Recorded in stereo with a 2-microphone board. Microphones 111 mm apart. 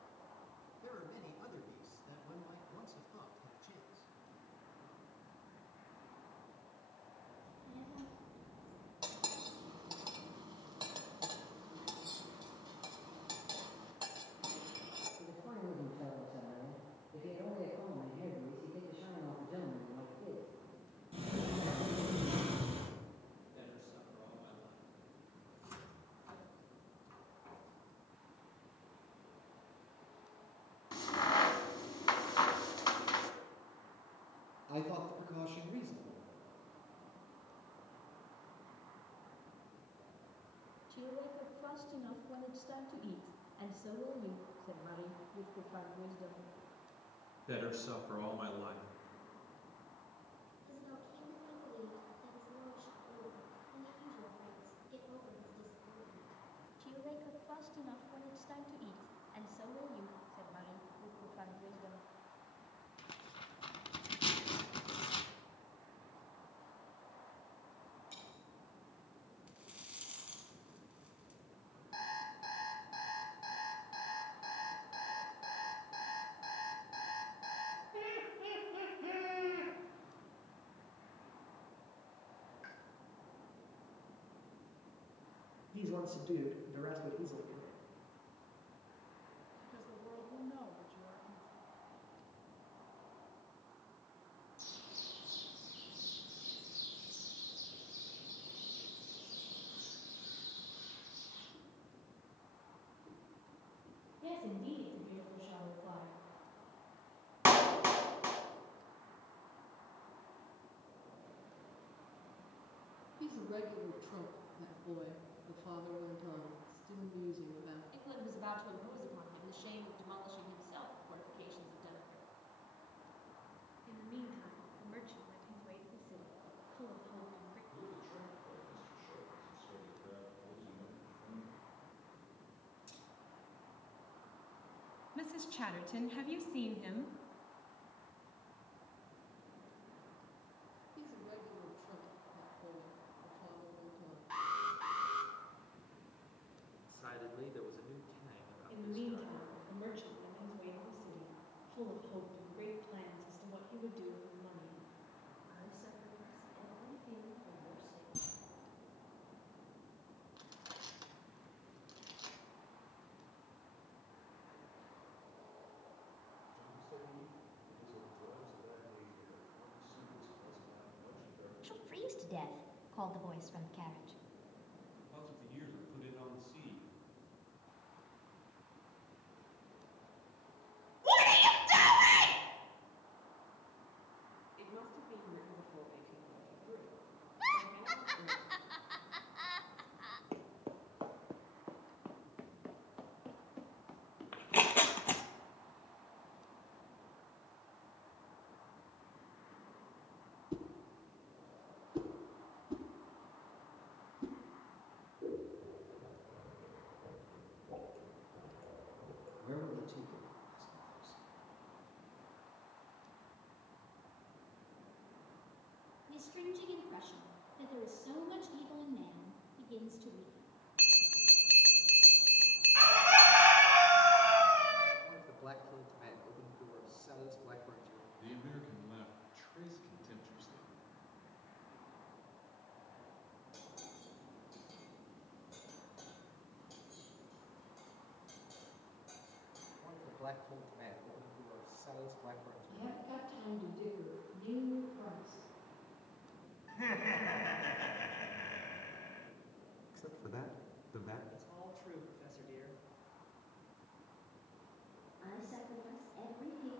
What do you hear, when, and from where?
0.8 s a man speaking: 25° left (ahead or behind), 1.6 m
7.4 s a child speaking: 70° right (ahead or behind), 1.9 m
9.0 s cutlery clinking: 40° right (ahead or behind), 0.9 m
15.2 s a man speaking: 15° right (ahead or behind), 3 m
21.1 s a sliding door: 60° right (ahead or behind), 2 m
23.5 s a man speaking: 30° right (ahead or behind), 5.5 m
25.5 s a cupboard door: 25° right (ahead or behind), 1.7 m
30.9 s a crack: 40° left (ahead or behind), 0.9 m
34.7 s a man speaking: 70° right (ahead or behind), 3 m
40.9 s a woman speaking: 40° right (ahead or behind), 2.5 m
47.5 s a man speaking: 30° right (ahead or behind), 2 m
50.6 s a woman speaking: 50° right (ahead or behind), 3 m
56.8 s a woman speaking: 5° right (ahead or behind), 1.3 m
63.0 s tearing paper: 55° left (ahead or behind), 0.7 m
68.1 s a dropped coin: 80° right, 4.5 m
69.5 s a rattle: 10° right (ahead or behind), 1.1 m
71.9 s an alarm clock: 40° left (ahead or behind), 1.6 m
77.9 s laughter: 70° right (ahead or behind), 5.5 m
82.6 s a pop: 5° right (ahead or behind), 3.5 m
85.7 s a man speaking: 50° right (ahead or behind), 3 m
89.6 s a woman speaking: 5° right (ahead or behind), 2.0 m
94.6 s a bird: 20° left (ahead or behind), 3 m
101.5 s a whoosh: 5° right (ahead or behind), 6 m
104.2 s a woman speaking: 70° right (ahead or behind), 4.5 m
107.5 s a clap: 20° right (ahead or behind), 1.7 m
113.2 s a woman speaking: 45° right (ahead or behind), 1.7 m
117.9 s a woman speaking: 45° right (ahead or behind), 2.0 m
123.9 s a woman speaking: 10° right (ahead or behind), 3 m
127.7 s a man speaking: 5° right (ahead or behind), 5.5 m
132.9 s cutlery clinking: 60° right (ahead or behind), 6 m
135.2 s a woman speaking: 10° left (ahead or behind), 1.1 m
141.0 s a woman speaking: 55° right (ahead or behind), 3 m
144.3 s an alarm: 10° right (ahead or behind), 1.8 m
146.9 s a man speaking: 15° left (ahead or behind), 1.9 m
148.7 s a woman speaking: 75° right (ahead or behind), 4 m
155.5 s a woman speaking: 15° right (ahead or behind), 3 m
158.2 s a camera shutter: 75° right (ahead or behind), 4.5 m
160.4 s crushing: 40° right (ahead or behind), 1.2 m
166.5 s a man speaking: 70° right (ahead or behind), 6 m
171.6 s a woman speaking: 5° right (ahead or behind), 1.0 m
175.1 s a man speaking: 5° left (ahead or behind), 5.5 m
181.0 s a shout: 25° right (ahead or behind), 1.9 m
184.6 s a woman speaking: 70° right (ahead or behind), 3.5 m
187.4 s a giggle: centre (ahead or behind), 0.6 m
190.3 s footsteps: 75° right (ahead or behind), 0.7 m; by 195.3 s 5° left (ahead or behind), 3 m
194.3 s tearing paper: 15° left (ahead or behind), 0.8 m
200.5 s a whoosh: 45° right (ahead or behind), 1.1 m
205.2 s scissors: 70° right (ahead or behind), 3 m
209.4 s a man speaking: 65° right (ahead or behind), 3.5 m
216.1 s a woman speaking: 65° right (ahead or behind), 3.5 m
220.8 s a bell: 20° right (ahead or behind), 0.5 m
222.8 s a bird: 25° right (ahead or behind), 1.3 m
225.0 s a man speaking: 5° left (ahead or behind), 1.9 m
228.2 s a man speaking: centre (ahead or behind), 3.5 m
233.5 s cutlery clinking: centre (ahead or behind), 5 m
239.8 s a man speaking: 20° right (ahead or behind), 1.5 m
242.7 s a woman speaking: 50° right (ahead or behind), 5.5 m
246.7 s laughter: 25° left (ahead or behind), 1.1 m
249.9 s a man speaking: 30° left (ahead or behind), 1.3 m
251.3 s a man speaking: 5° right (ahead or behind), 3.5 m
255.2 s a woman speaking: centre (ahead or behind), 2.5 m